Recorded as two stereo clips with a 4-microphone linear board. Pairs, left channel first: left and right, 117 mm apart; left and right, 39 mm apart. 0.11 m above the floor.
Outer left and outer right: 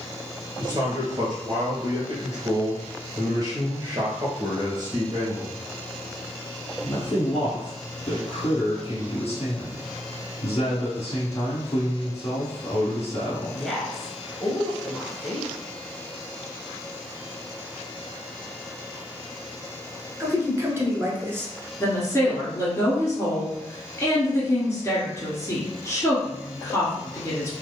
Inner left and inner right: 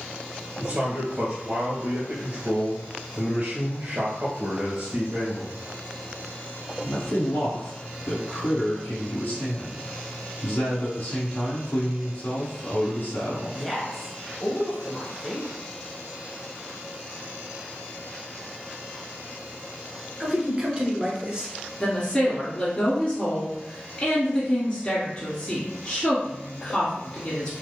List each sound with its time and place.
0.6 s a man speaking: 30° right (ahead or behind), 1.5 m
6.8 s a man speaking: 60° left (ahead or behind), 1.9 m
13.5 s a woman speaking: 5° left (ahead or behind), 1.1 m
20.2 s a man speaking: 20° right (ahead or behind), 1.1 m
21.8 s a woman speaking: 25° left (ahead or behind), 1.3 m